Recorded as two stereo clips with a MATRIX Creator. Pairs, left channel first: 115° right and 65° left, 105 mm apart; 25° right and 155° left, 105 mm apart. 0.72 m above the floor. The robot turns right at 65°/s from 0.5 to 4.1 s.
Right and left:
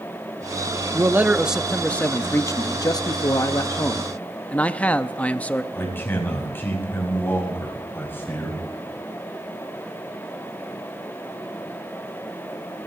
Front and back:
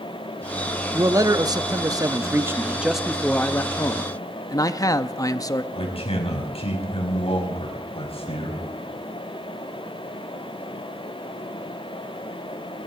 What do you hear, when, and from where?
0.9 s a man speaking: 110° left, 0.7 m; by 5.6 s 45° right, 0.7 m
5.7 s a man speaking: 40° right, 5 m